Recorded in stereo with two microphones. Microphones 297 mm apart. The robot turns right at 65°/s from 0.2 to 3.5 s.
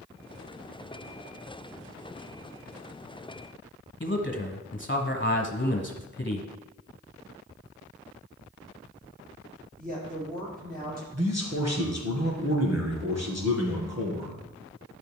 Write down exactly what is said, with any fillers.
He looked at her and saw her eyes luminous with pity. Yet the work now... These horses were not ordinary horses living on corn.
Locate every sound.
4.0 s a man speaking: 40° left (ahead or behind), 1.4 m
9.8 s a woman speaking: 30° right (ahead or behind), 4.5 m
11.1 s a man speaking: 60° right (ahead or behind), 3 m